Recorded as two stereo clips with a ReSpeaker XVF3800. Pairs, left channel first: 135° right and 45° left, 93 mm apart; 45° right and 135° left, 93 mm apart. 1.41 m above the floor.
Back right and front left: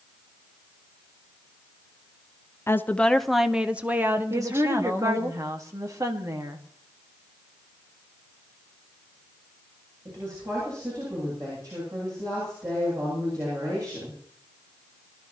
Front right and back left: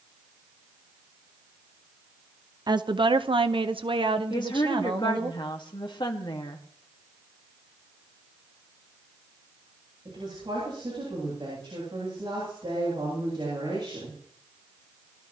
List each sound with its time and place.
2.7 s a woman speaking: 165° left, 0.6 m; by 5.3 s 100° left, 1.8 m
4.3 s a woman speaking: 10° right, 2 m
10.1 s a woman speaking: 95° left, 10 m